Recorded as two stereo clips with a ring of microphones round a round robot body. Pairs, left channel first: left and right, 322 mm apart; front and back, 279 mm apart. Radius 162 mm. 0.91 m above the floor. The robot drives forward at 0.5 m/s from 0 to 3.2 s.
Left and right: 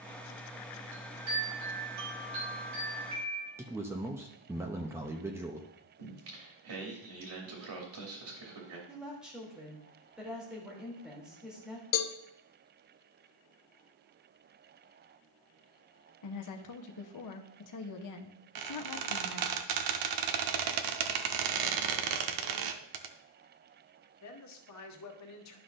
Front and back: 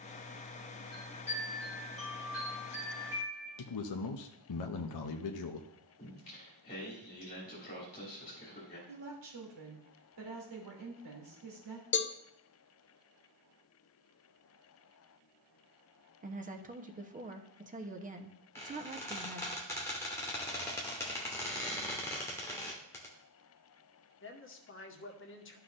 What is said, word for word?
It was a most melancholy vigil. Hej, jag gillar inte att prata så jag ska sjunga. He loved children, but as they were infants, his death... And as I've told you before, I tell you again, it's not like being nice. Then the spy's weapon in turn...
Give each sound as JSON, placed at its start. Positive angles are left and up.
{"t": 0.9, "sound": "a chime", "azimuth_deg": -80, "distance_m": 3.0}
{"t": 3.6, "sound": "a man speaking", "azimuth_deg": -10, "distance_m": 0.6}
{"t": 6.0, "sound": "singing", "azimuth_deg": -70, "distance_m": 2.5}
{"t": 8.9, "sound": "a woman speaking", "azimuth_deg": 180, "distance_m": 3.0}
{"t": 11.9, "sound": "a cowbell", "azimuth_deg": 55, "distance_m": 0.6}
{"t": 16.2, "sound": "a woman speaking", "azimuth_deg": 120, "distance_m": 1.0}
{"t": 18.6, "sound": "a squeak", "azimuth_deg": -80, "distance_m": 0.7}
{"t": 24.2, "sound": "a woman speaking", "azimuth_deg": 50, "distance_m": 1.4}